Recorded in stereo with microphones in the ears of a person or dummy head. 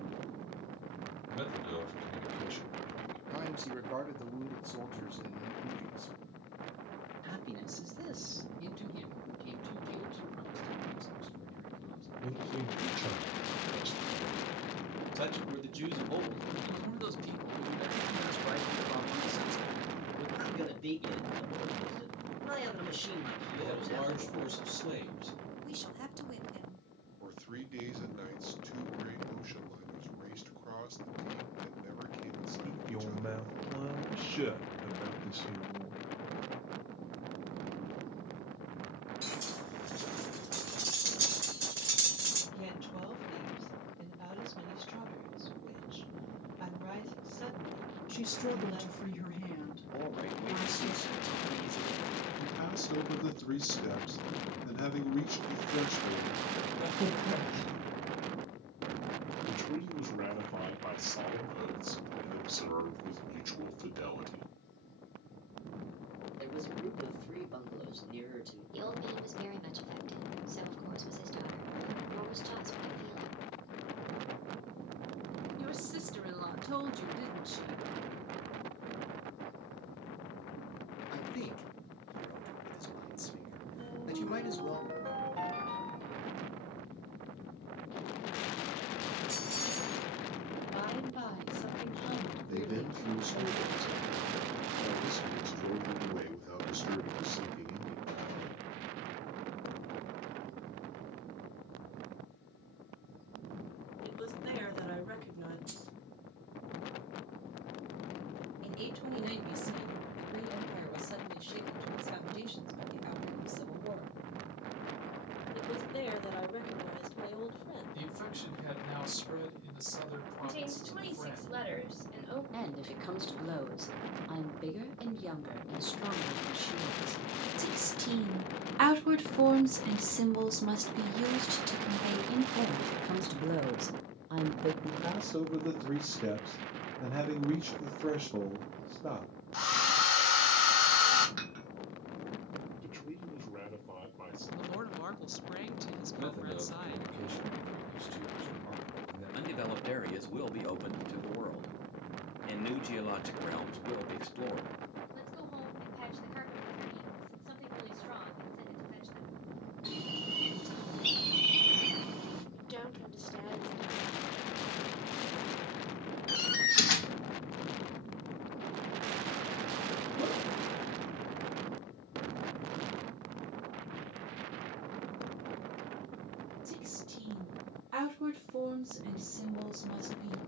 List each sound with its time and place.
1.3 s a man speaking: 50° right (ahead or behind), 4 m
3.3 s a man speaking: 10° right (ahead or behind), 0.6 m
7.2 s a man speaking: 20° right (ahead or behind), 0.8 m
8.6 s a man speaking: 60° right (ahead or behind), 4.5 m
12.2 s a man speaking: 20° right (ahead or behind), 1.7 m
15.2 s a man speaking: 35° right (ahead or behind), 1.2 m
16.6 s a man speaking: 65° right (ahead or behind), 0.9 m
20.4 s a man speaking: 60° right (ahead or behind), 4.5 m
23.6 s a man speaking: 75° right (ahead or behind), 1.6 m
25.6 s a woman speaking: 75° right (ahead or behind), 0.9 m
27.2 s a man speaking: 50° right (ahead or behind), 0.8 m
32.6 s a man speaking: 5° right (ahead or behind), 0.6 m
39.2 s cutlery clinking: 60° right (ahead or behind), 3.5 m
42.5 s a woman speaking: 30° right (ahead or behind), 2.5 m
48.1 s a woman speaking: 45° left (ahead or behind), 0.9 m
49.9 s a man speaking: 45° left (ahead or behind), 0.8 m
52.4 s a man speaking: 80° left, 0.9 m
56.8 s a crack: 35° right (ahead or behind), 1.2 m
59.4 s a man speaking: 70° right (ahead or behind), 2 m
66.4 s a man speaking: 55° right (ahead or behind), 4 m
68.7 s a woman speaking: 45° right (ahead or behind), 1.4 m
75.6 s a woman speaking: 55° right (ahead or behind), 1.0 m
81.1 s a man speaking: 50° left (ahead or behind), 0.8 m
83.8 s a ringtone: 30° right (ahead or behind), 1.6 m
89.3 s a bell: 55° right (ahead or behind), 3 m
90.7 s a woman speaking: 40° left (ahead or behind), 1.2 m
92.5 s a man speaking: 65° right (ahead or behind), 2.5 m
98.1 s a gunshot: 45° right (ahead or behind), 2 m
104.0 s a woman speaking: 65° right (ahead or behind), 3.5 m
105.7 s keys jangling: 45° right (ahead or behind), 3.5 m
108.6 s a woman speaking: 45° right (ahead or behind), 1.5 m
115.5 s a woman speaking: 30° left (ahead or behind), 1.0 m
117.9 s a man speaking: 65° right (ahead or behind), 2.5 m
120.4 s a woman speaking: 30° right (ahead or behind), 3 m
122.5 s a woman speaking: 5° right (ahead or behind), 1.1 m
127.6 s a woman speaking: 65° right (ahead or behind), 1.0 m
132.6 s a woman speaking: 50° right (ahead or behind), 0.5 m
134.8 s a man speaking: 10° right (ahead or behind), 0.8 m
139.5 s a hair dryer: 65° left (ahead or behind), 1.3 m
141.4 s dishes clattering: 45° right (ahead or behind), 1.7 m
142.8 s a man speaking: 10° right (ahead or behind), 1.6 m
144.6 s a woman speaking: 85° left, 0.5 m
146.1 s a man speaking: 45° right (ahead or behind), 2.5 m
149.3 s a man speaking: 45° left (ahead or behind), 0.7 m
155.1 s a woman speaking: 20° right (ahead or behind), 2 m
159.8 s a bird: 25° right (ahead or behind), 3 m
162.5 s a woman speaking: 5° left (ahead or behind), 1.2 m
166.3 s a door slam: 50° left (ahead or behind), 0.9 m
170.2 s a whoosh: 40° right (ahead or behind), 2.5 m
176.7 s a woman speaking: 60° right (ahead or behind), 1.3 m